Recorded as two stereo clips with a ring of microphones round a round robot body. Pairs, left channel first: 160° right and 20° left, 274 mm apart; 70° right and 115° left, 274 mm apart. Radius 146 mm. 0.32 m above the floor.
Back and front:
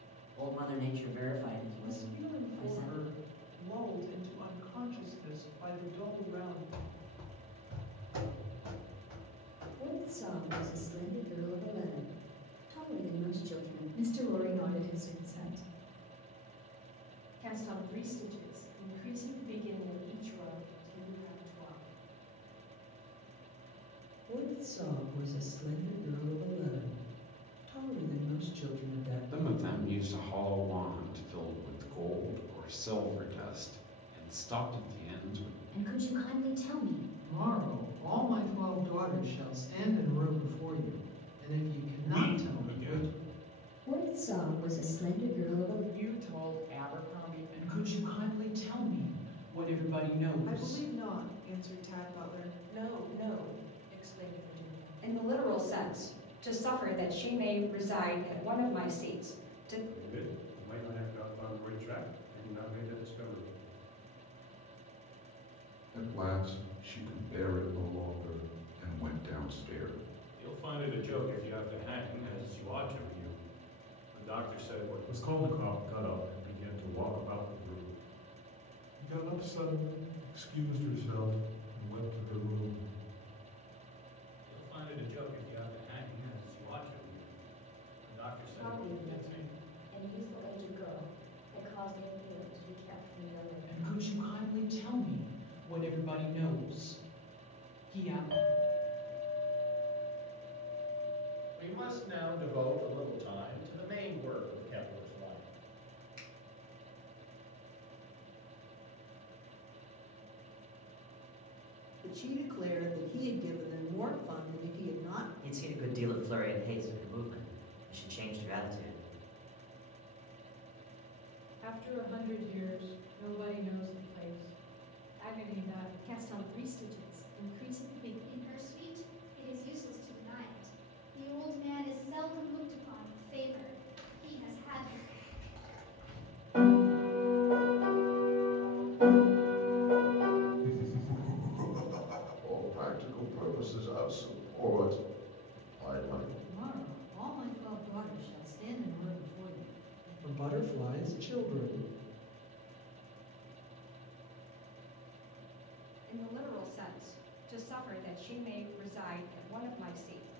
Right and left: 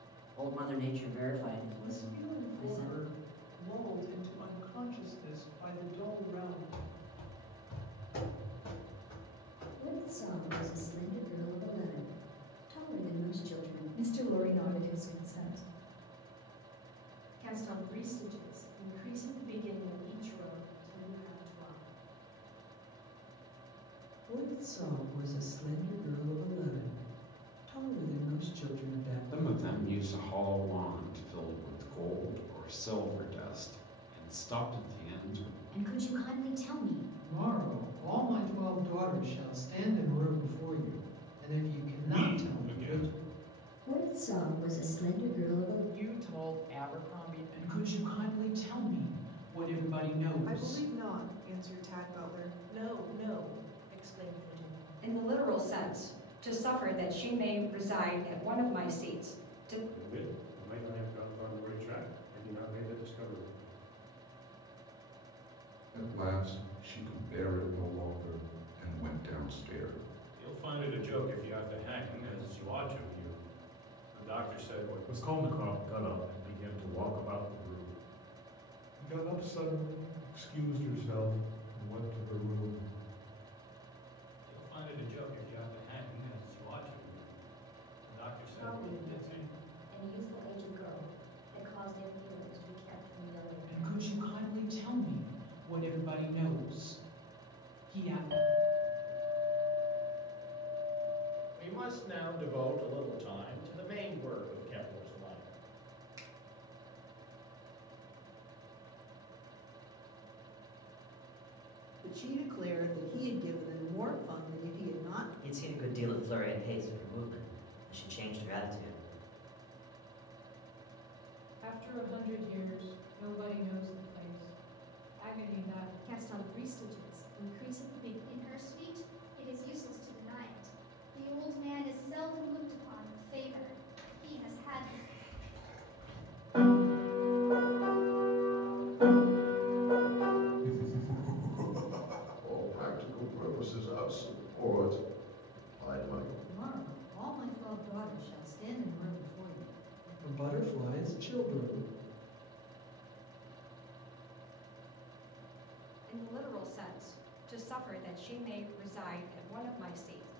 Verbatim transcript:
Old Mother Nature verified it was a feeling for her lulled into unconsciousness by the dull round. What they saw was a slender girl of eleven, taller than most children. Mister Lorry nodded his consent. Cast on three stitches, increasing the beginning of each row till you count twelve. What they saw was a slender girl of eleven, taller than most children of that. Some of them used a hollow wand filled with gold or silver dust and stopped at the ends with. And could you kindly tell me? Tomorrow, all my twelve daughters shall stand in a row before you, and if you cannot tell me again. What it saw was a slender girl of a. You told Abercrombie. And could you kindly tell me what everybody knows? I believe not, answered Tad Butler. No, no, exclaimed Virginia. In the literal sense, to suffer that she may reside at one of my seats. To I admit, I might not have got on the right track had you not made that discovery. At last, she could bear it no longer and went downstairs. You'll find it a joke if you have to hang, as you ought to, Hugh. The doctor said what. Raskolnikov got up and began to walk about the room. She got up suddenly, excused herself, and went to her room. You'll find it a joke if you have to hang, as you ought to, Hugh. The doctor said. Probably guilty, and used the age of girl that caused influence to be kept from the other. And could you kindly tell me what everybody knows? He added. We must now devote a little time to the main work of Kepler's life. But she declared that he had given them more fun than if he had not. He'd seen a good deal of flurry and haste in her movement, and she changed her attitude. After a hundred years, nobody knows the place. Agony that. Cast on three stitches, increasing the big. In her suite, it is useless to deny it. The old man is seldom looked upon with favor. He has had the... For practical purposes of support, replied Honey. Tomorrow, all my twelve daughters shall stand in a row before you. For butterflies, children. In the literal sense, to suffer that she may reside at one of my seats.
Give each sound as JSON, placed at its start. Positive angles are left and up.
{"t": 0.4, "sound": "a man speaking", "azimuth_deg": 30, "distance_m": 1.4}
{"t": 1.8, "sound": "a woman speaking", "azimuth_deg": -10, "distance_m": 1.6}
{"t": 6.7, "sound": "running footsteps", "azimuth_deg": -100, "distance_m": 0.7}
{"t": 9.8, "sound": "a woman speaking", "azimuth_deg": -50, "distance_m": 1.2}
{"t": 13.9, "sound": "a woman speaking", "azimuth_deg": -20, "distance_m": 1.6}
{"t": 17.4, "sound": "a woman speaking", "azimuth_deg": 75, "distance_m": 1.5}
{"t": 24.3, "sound": "a woman speaking", "azimuth_deg": -5, "distance_m": 1.5}
{"t": 29.3, "sound": "a man speaking", "azimuth_deg": -20, "distance_m": 0.9}
{"t": 35.7, "sound": "a woman speaking", "azimuth_deg": -160, "distance_m": 1.3}
{"t": 37.2, "sound": "a woman speaking", "azimuth_deg": 55, "distance_m": 1.8}
{"t": 42.1, "sound": "a man speaking", "azimuth_deg": 85, "distance_m": 0.9}
{"t": 43.9, "sound": "a woman speaking", "azimuth_deg": -95, "distance_m": 1.8}
{"t": 45.9, "sound": "a woman speaking", "azimuth_deg": 25, "distance_m": 1.1}
{"t": 47.5, "sound": "a woman speaking", "azimuth_deg": 45, "distance_m": 2.0}
{"t": 50.4, "sound": "a woman speaking", "azimuth_deg": 165, "distance_m": 0.9}
{"t": 52.7, "sound": "a woman speaking", "azimuth_deg": 60, "distance_m": 1.1}
{"t": 55.0, "sound": "a woman speaking", "azimuth_deg": 65, "distance_m": 1.9}
{"t": 59.9, "sound": "a man speaking", "azimuth_deg": 30, "distance_m": 1.8}
{"t": 65.9, "sound": "a man speaking", "azimuth_deg": 85, "distance_m": 1.3}
{"t": 70.4, "sound": "a man speaking", "azimuth_deg": 80, "distance_m": 1.6}
{"t": 75.1, "sound": "a man speaking", "azimuth_deg": 30, "distance_m": 1.6}
{"t": 79.0, "sound": "a man speaking", "azimuth_deg": 15, "distance_m": 1.7}
{"t": 84.5, "sound": "a man speaking", "azimuth_deg": -15, "distance_m": 1.8}
{"t": 88.5, "sound": "a woman speaking", "azimuth_deg": 140, "distance_m": 1.6}
{"t": 93.7, "sound": "a woman speaking", "azimuth_deg": 160, "distance_m": 1.3}
{"t": 98.3, "sound": "a clink", "azimuth_deg": 65, "distance_m": 1.5}
{"t": 101.6, "sound": "a man speaking", "azimuth_deg": 25, "distance_m": 1.6}
{"t": 106.2, "sound": "a finger snap", "azimuth_deg": 45, "distance_m": 1.4}
{"t": 112.0, "sound": "a woman speaking", "azimuth_deg": 70, "distance_m": 0.9}
{"t": 115.4, "sound": "a man speaking", "azimuth_deg": -20, "distance_m": 1.2}
{"t": 121.6, "sound": "a woman speaking", "azimuth_deg": 65, "distance_m": 1.4}
{"t": 126.0, "sound": "a woman speaking", "azimuth_deg": 65, "distance_m": 0.8}
{"t": 128.3, "sound": "a woman speaking", "azimuth_deg": 50, "distance_m": 1.2}
{"t": 134.0, "sound": "footsteps", "azimuth_deg": 45, "distance_m": 0.7}
{"t": 136.5, "sound": "a piano", "azimuth_deg": 60, "distance_m": 1.6}
{"t": 140.6, "sound": "laughter", "azimuth_deg": 35, "distance_m": 1.7}
{"t": 142.4, "sound": "a man speaking", "azimuth_deg": -35, "distance_m": 1.6}
{"t": 146.5, "sound": "a woman speaking", "azimuth_deg": -5, "distance_m": 1.0}
{"t": 150.2, "sound": "a woman speaking", "azimuth_deg": -5, "distance_m": 1.4}
{"t": 156.1, "sound": "a woman speaking", "azimuth_deg": 25, "distance_m": 0.9}